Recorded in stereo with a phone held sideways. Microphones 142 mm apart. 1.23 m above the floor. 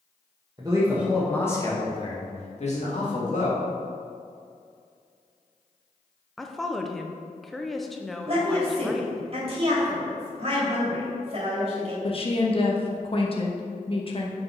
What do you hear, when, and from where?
0.6 s a man speaking: 30° right (ahead or behind), 1.2 m; by 3.5 s 65° left (ahead or behind), 2.5 m
6.4 s a woman speaking: centre (ahead or behind), 0.7 m
8.3 s a woman speaking: 45° right (ahead or behind), 2.5 m
12.0 s a woman speaking: 40° left (ahead or behind), 1.1 m